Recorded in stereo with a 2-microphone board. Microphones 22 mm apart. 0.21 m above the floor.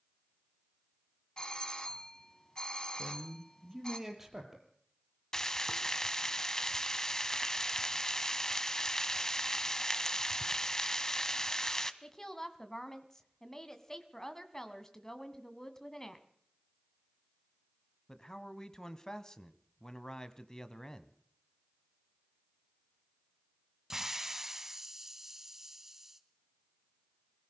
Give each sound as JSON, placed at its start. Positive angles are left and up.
{"t": 1.4, "sound": "a doorbell", "side_deg": 40, "distance_m": 2.0}
{"t": 3.0, "sound": "a man speaking", "side_deg": -10, "distance_m": 5.0}
{"t": 5.3, "sound": "frying", "side_deg": 30, "distance_m": 1.1}
{"t": 12.0, "sound": "a woman speaking", "side_deg": 25, "distance_m": 1.9}
{"t": 18.1, "sound": "a man speaking", "side_deg": 30, "distance_m": 1.4}
{"t": 23.9, "sound": "a hiss", "side_deg": -15, "distance_m": 2.0}